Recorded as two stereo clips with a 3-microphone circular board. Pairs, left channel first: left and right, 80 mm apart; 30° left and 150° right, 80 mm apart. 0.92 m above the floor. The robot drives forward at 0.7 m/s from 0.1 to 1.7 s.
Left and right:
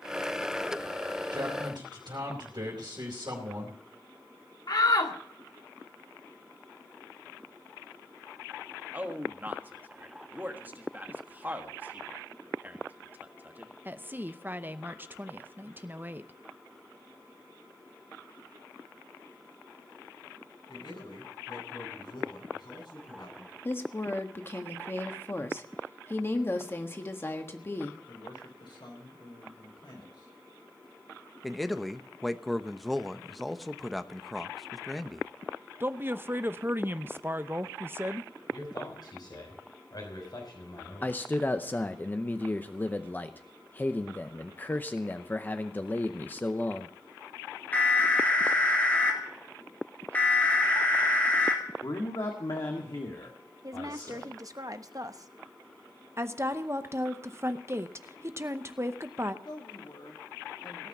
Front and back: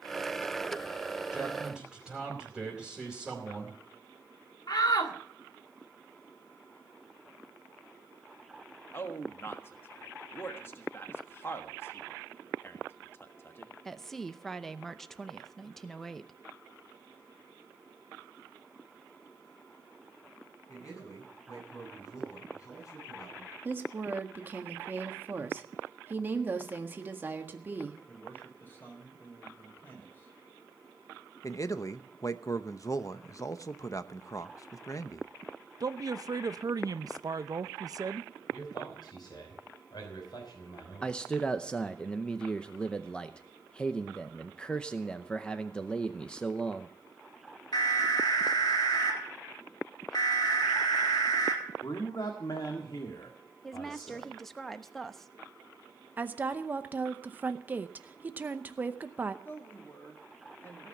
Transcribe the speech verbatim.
Jack went to town today to see someone. Ow! Oh, nonsense. You're just as bad as Carlos here. At sea, Friday, March twentieth, nineteen oh eight. In Italy, this word became the creative force. He named those things he desired to be. In Italy, white gorgonzola is also put up in crocks with brandy. Don't be afraid of hurting him, Spargo, he said. Your thoughts, he said, are the reflection of my own. I stood outside in the meteor's livid light, hating them and cursing them for having delayed me so long. Bring that man here. His master he describes thus. As Daddy walked out of the front gate, he turned to wave goodbye. Oh, you were.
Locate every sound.
1.3 s a man speaking: 65° right, 3.5 m; by 3.8 s 70° right, 3.5 m
4.7 s a shout: 60° left, 1.8 m
8.9 s a man speaking: 25° right, 1.5 m
13.8 s a woman speaking: 50° right, 0.7 m
20.7 s a man speaking: 75° left, 9 m
23.6 s a woman speaking: 150° left, 1.4 m
28.1 s a man speaking: 95° left, 4.5 m
31.4 s a man speaking: straight ahead, 0.7 m
35.8 s a man speaking: 145° right, 0.5 m
38.5 s a man speaking: 60° left, 5.5 m
41.0 s a man speaking: 90° left, 0.7 m
47.7 s an alarm: 20° left, 3.5 m
51.8 s a man speaking: 65° left, 1.9 m
53.6 s a woman speaking: 55° right, 0.8 m
56.2 s a woman speaking: 100° right, 0.8 m
59.5 s a woman speaking: 90° left, 2 m